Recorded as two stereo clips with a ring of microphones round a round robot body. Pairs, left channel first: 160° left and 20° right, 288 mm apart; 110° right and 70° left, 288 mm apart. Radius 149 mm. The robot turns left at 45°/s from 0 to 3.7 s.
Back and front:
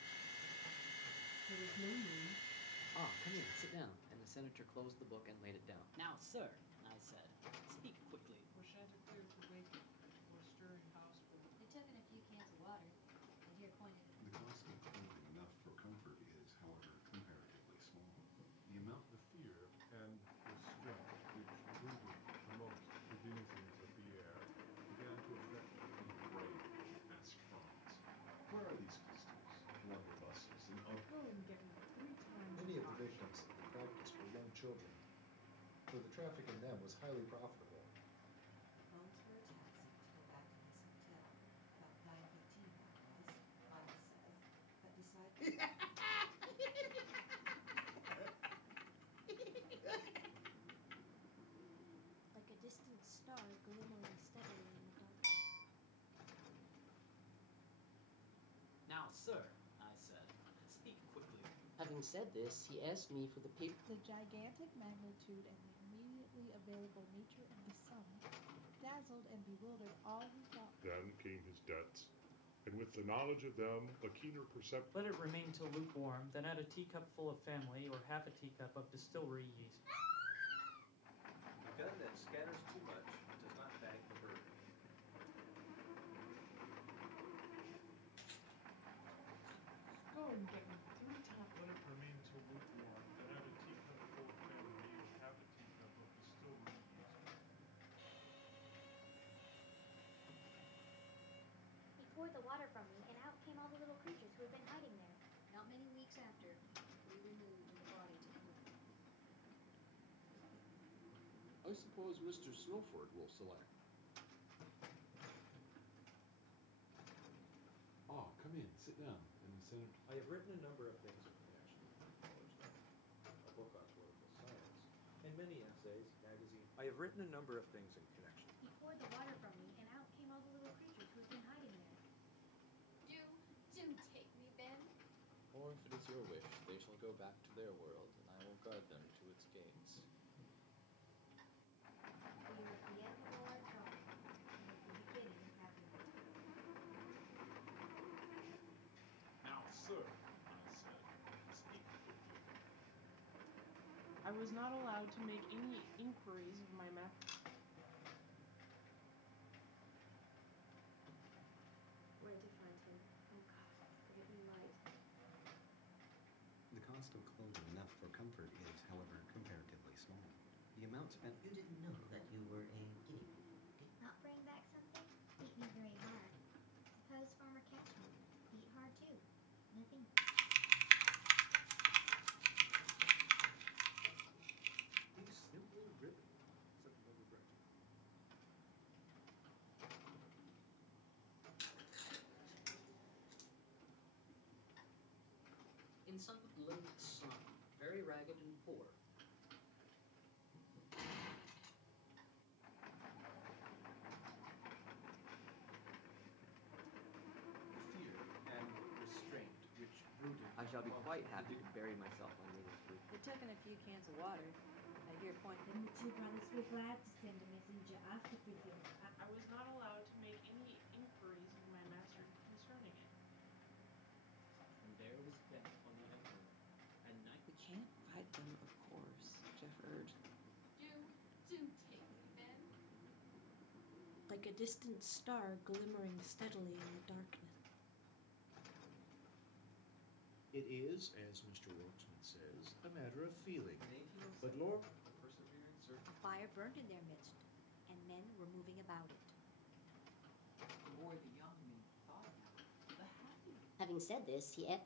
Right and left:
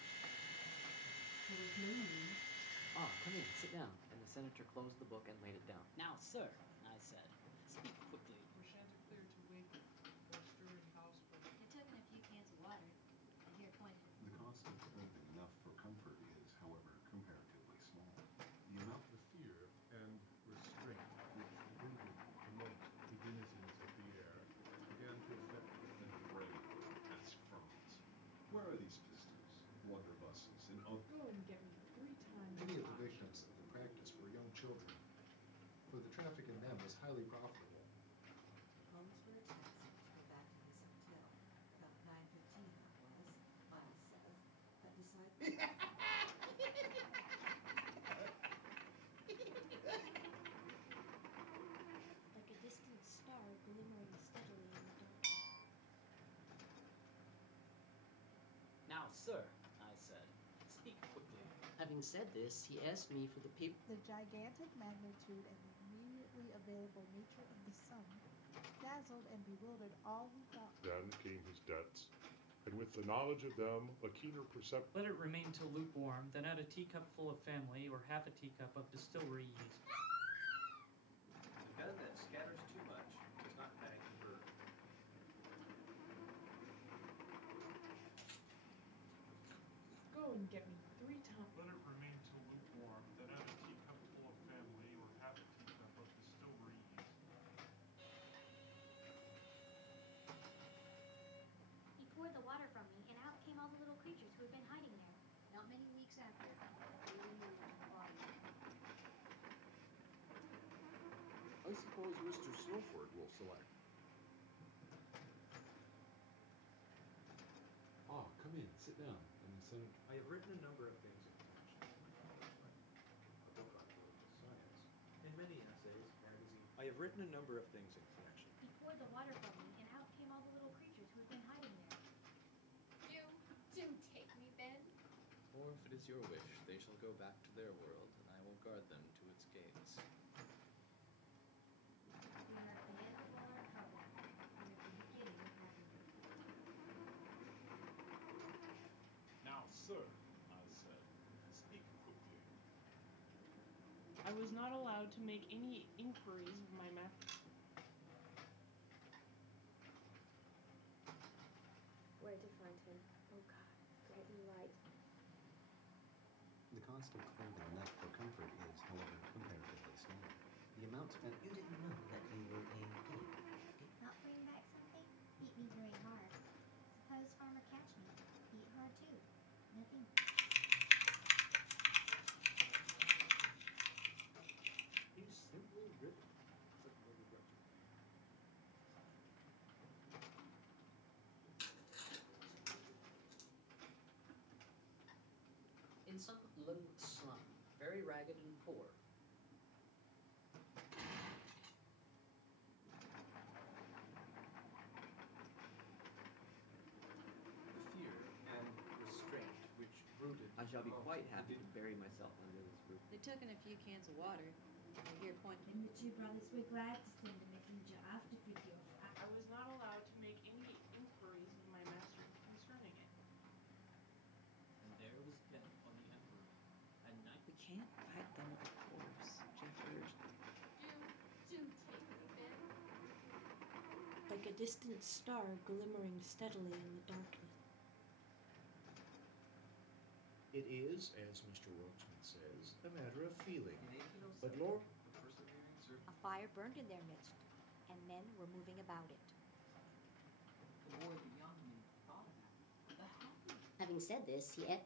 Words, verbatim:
There was no name. Ah, come in, sit down. And the senator closed the book and laid it down. Now, sir, I said, speak quickly. For Chanticleer to wake the stirring house with... It took in a few cans of water. And here, twenty. The cost of holding enough for comfort is, however, comparatively small. The amount of fear and the sweat which brooded amongst the denizens of the air began to affect the brave asked Franz. Where are these pistols, blunderbusses, and other... Go and get me three times... Many of the victims of the practice were young children, for the traffic in them was highly profitable. Moments for a taxi to go back to his hotel. About nine fifteen it was, Franz says, but beside the... Like a distant star glimmering steadily in the darkness. Now, sir, I said, speak quickly. Having said this, he asked me for the paper... The gigantic magnitude and the immediately available nature of the sum dazzled and bewildered all who thought... Then came his debts, and with the knowledge of them, a keener perception... Let it remain till lukewarm, then add a teacup full of family, or half a teacup of distillery yeast. A gun that scatters too much does not bag the bird. Go and get me three times. Let it remain till lukewarm, then add a teacup full of family, or half a teacup of distillery yeast. He poured the water from me, and out came all the little creatures who had been hiding there. Not many weeks after, they were removed and the bodies recovered. I suppose Mister Snowford will select. Ah, come in, sit down, and the senator... I have written a number of things in connection with my college life. A book on political science, and many essays, magazines... I have written a number of things in connection... He poured the water from me, and out came all the little creatures who had been hiding there. Do, do take me, Ben. Or if it is your wish, they shall go back to their world, and I will guard them to its gates. We are at the end of all our trouble, and at the beginning of happiness. Now, sir, I said, speak quickly. I was not allowed to make any inquiries of my master. Where to find him? Oh God, grant me light. The cost of clothing enough for comfort is, however, comparatively small. The amount spent... You didn't know that you were a guinea pig? Not bring back something? Beat me very hard. Suppose farmer catch me. Beat hard too. Nothing. He's simply ripping, said the mother grumpily. In Sunderland son, very ragged and poor. The fear and restraint which brooded... I shall be quite happy to bury myself under this roof. It took in a few cans of water. I hear point... And with two brothers were glad to send a messenger after Frithiof. I was not allowed to make any inquiries of my master concerning it. And there was death on the Emperor. And night... We can't fight them, of course, Jeff urged. Do, do take me, Ben. Like a distant star glimmering steadily in the darkness. It is, as Mister Roachman says, a matter of feeling. In eighteen oh seven, but Lord... the persevering search... A fire burned in their midst, and men were moving about it. The more the young men thought about it, the happier. Having said this, he...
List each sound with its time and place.
1.5 s a woman speaking: 85° right, 4 m; by 2.9 s 150° right, 4 m
3.0 s a man speaking: 155° right, 1.1 m; by 5.9 s 170° left, 1.1 m
6.0 s a man speaking: 65° right, 0.8 m
8.5 s a woman speaking: 170° right, 2.5 m
11.6 s a woman speaking: 130° right, 4.5 m
14.2 s a man speaking: 170° right, 3.5 m
19.1 s a man speaking: 80° left, 1.7 m
26.0 s a man speaking: 150° right, 6 m
31.1 s a woman speaking: 120° left, 1.4 m
32.5 s a man speaking: 100° right, 1.6 m
38.8 s a woman speaking: 170° right, 4 m
45.4 s laughter: 115° left, 1.8 m
52.3 s a woman speaking: 85° right, 1.2 m
55.2 s a bell: 85° left, 1.1 m
58.9 s a man speaking: 160° left, 1.5 m
61.8 s a woman speaking: 95° right, 1.1 m
63.9 s a woman speaking: 55° right, 0.8 m
70.8 s a man speaking: 15° left, 0.9 m
74.9 s a man speaking: 85° left, 1.3 m
79.8 s a baby crying: 145° right, 5 m
81.6 s a man speaking: 175° right, 4 m
88.2 s chewing: 150° right, 2.5 m
90.1 s a woman speaking: 125° left, 2 m
91.5 s a man speaking: 145° right, 3 m
98.0 s a violin: 175° left, 3.5 m
102.0 s a woman speaking: 125° right, 1.6 m
105.5 s a woman speaking: 140° right, 3.5 m
111.6 s a man speaking: 5° left, 1.1 m
118.1 s a man speaking: 125° left, 1.6 m
120.1 s a man speaking: 140° right, 1.2 m
126.8 s a man speaking: 130° right, 0.7 m
128.6 s a woman speaking: 160° right, 6 m
133.1 s a woman speaking: 165° right, 6.5 m
135.5 s a man speaking: 85° right, 0.9 m
142.5 s a woman speaking: 170° right, 3 m
149.4 s a man speaking: 170° right, 1.8 m
154.2 s a woman speaking: 80° right, 0.9 m
157.2 s a camera shutter: 125° left, 0.7 m
162.2 s a woman speaking: 15° right, 1.0 m
166.7 s a man speaking: 135° left, 1.1 m
171.4 s a man speaking: 65° right, 2.0 m
174.0 s a woman speaking: 155° right, 7 m
180.2 s typing on a keyboard: 45° right, 0.6 m
185.2 s a man speaking: 55° right, 1.1 m
191.6 s tape being pulled: 150° right, 2.5 m
196.1 s a man speaking: 155° left, 2.5 m
200.9 s a gunshot: 155° left, 3 m
207.7 s a man speaking: 135° right, 3 m
210.6 s a man speaking: 105° right, 0.9 m
213.1 s a woman speaking: 55° left, 0.9 m
215.7 s a woman speaking: 130° right, 5.5 m
219.2 s a woman speaking: 165° right, 5 m
224.8 s a man speaking: 155° right, 3.5 m
227.5 s a woman speaking: 75° right, 0.8 m
230.8 s a woman speaking: 130° right, 3.5 m
234.3 s a woman speaking: 125° left, 0.9 m
240.5 s a man speaking: 115° left, 1.3 m
243.8 s a man speaking: 135° right, 5 m
246.1 s a woman speaking: 160° left, 0.9 m
250.8 s a woman speaking: 175° left, 2.5 m
253.8 s a woman speaking: 150° right, 0.8 m